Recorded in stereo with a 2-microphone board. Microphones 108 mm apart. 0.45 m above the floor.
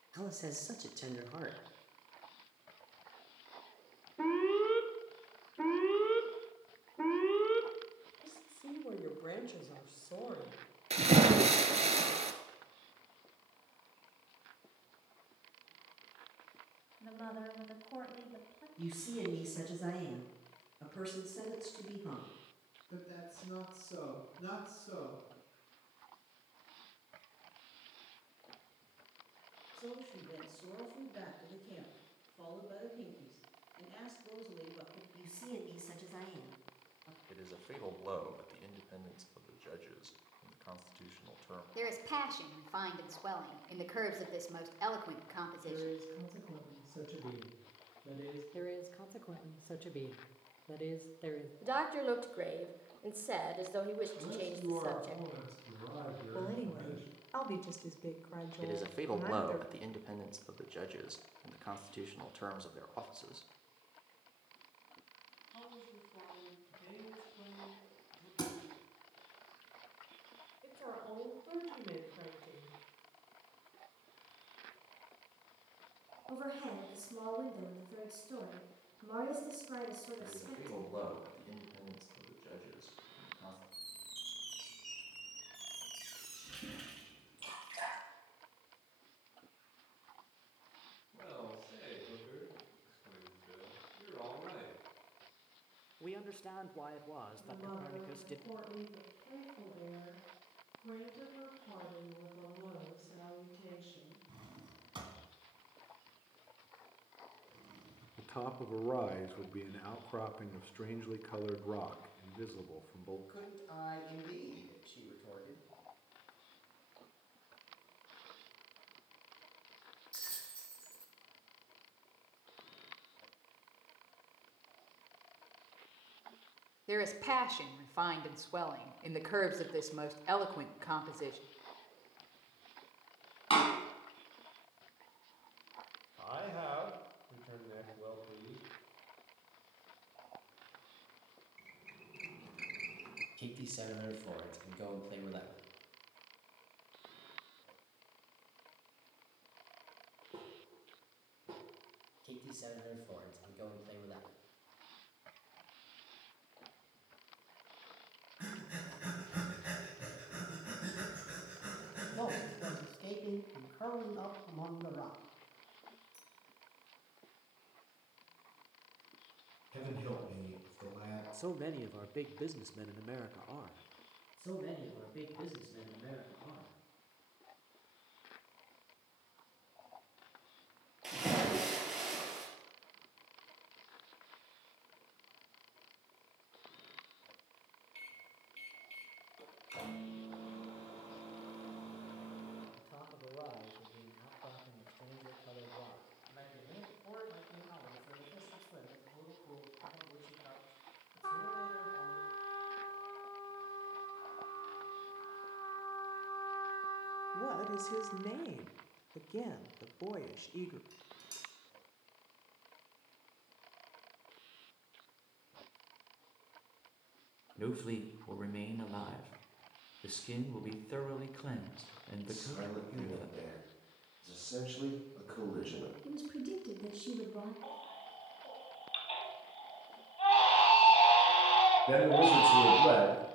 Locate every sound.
0.1 s a man speaking: 30° right (ahead or behind), 0.9 m
4.2 s an alarm: 10° left (ahead or behind), 1.6 m
8.2 s a woman speaking: 45° left (ahead or behind), 1.8 m
10.9 s a splash: 80° right, 1.3 m
17.0 s a woman speaking: 15° left (ahead or behind), 2.5 m
18.8 s a woman speaking: 5° left (ahead or behind), 8 m
22.9 s a man speaking: 80° left, 5.5 m
29.8 s a woman speaking: 5° left (ahead or behind), 7 m
35.1 s a woman speaking: 10° left (ahead or behind), 3 m
37.3 s a man speaking: 5° right (ahead or behind), 1.4 m
41.8 s a woman speaking: 30° right (ahead or behind), 1.2 m
45.7 s a man speaking: 30° right (ahead or behind), 5 m
48.5 s a man speaking: 15° left (ahead or behind), 0.9 m
51.6 s a woman speaking: 15° right (ahead or behind), 1.1 m
54.2 s a man speaking: 65° right (ahead or behind), 4.5 m
56.3 s a woman speaking: 25° left (ahead or behind), 1.4 m
58.6 s a man speaking: 5° right (ahead or behind), 0.9 m
65.5 s a woman speaking: 50° left (ahead or behind), 3.5 m
68.4 s a thud: 40° left (ahead or behind), 2 m
70.6 s a woman speaking: 55° right (ahead or behind), 1.9 m
76.3 s a woman speaking: 40° right (ahead or behind), 4 m
80.2 s a man speaking: 35° left (ahead or behind), 6 m
83.7 s a squeak: centre (ahead or behind), 2.5 m
87.4 s dripping: 50° right (ahead or behind), 6 m
91.1 s a man speaking: 10° left (ahead or behind), 7.5 m
96.0 s a man speaking: 10° left (ahead or behind), 0.8 m
97.4 s a woman speaking: 65° left (ahead or behind), 6.5 m
104.3 s a drawer: 45° right (ahead or behind), 2 m
108.2 s a man speaking: 15° left (ahead or behind), 1.0 m
113.3 s a man speaking: 50° left (ahead or behind), 3 m
120.1 s a bell: 10° left (ahead or behind), 7 m
126.9 s a woman speaking: 25° right (ahead or behind), 1.0 m
133.5 s a door slam: 55° left (ahead or behind), 3 m
136.2 s a man speaking: 55° right (ahead or behind), 1.9 m
141.6 s a squeak: 5° right (ahead or behind), 0.8 m
143.4 s a man speaking: 60° right (ahead or behind), 2 m
150.3 s dishes clattering: 50° right (ahead or behind), 6 m
152.2 s a man speaking: 45° right (ahead or behind), 2.5 m
158.4 s breathing: 15° right (ahead or behind), 3.5 m
162.2 s a man speaking: 45° left (ahead or behind), 2 m
166.1 s a clink: 5° right (ahead or behind), 4.5 m
169.7 s a man speaking: 70° right (ahead or behind), 4.5 m
171.3 s a man speaking: 25° right (ahead or behind), 0.7 m
174.4 s a man speaking: 15° left (ahead or behind), 7 m
181.0 s a splash: 5° right (ahead or behind), 4 m
187.9 s a microwave: 80° left, 3 m
192.8 s a man speaking: 50° left (ahead or behind), 1.7 m
196.3 s a man speaking: 30° left (ahead or behind), 3 m
201.2 s a trumpet: 45° left (ahead or behind), 0.8 m
207.3 s a woman speaking: 30° left (ahead or behind), 0.9 m
210.9 s dishes clattering: 40° right (ahead or behind), 3 m
217.6 s a man speaking: 10° left (ahead or behind), 1.3 m
222.3 s a man speaking: 5° left (ahead or behind), 8.5 m
226.0 s a woman speaking: 10° right (ahead or behind), 4.5 m
227.6 s a baby crying: 75° left (ahead or behind), 2 m
231.9 s a man speaking: 50° left (ahead or behind), 6 m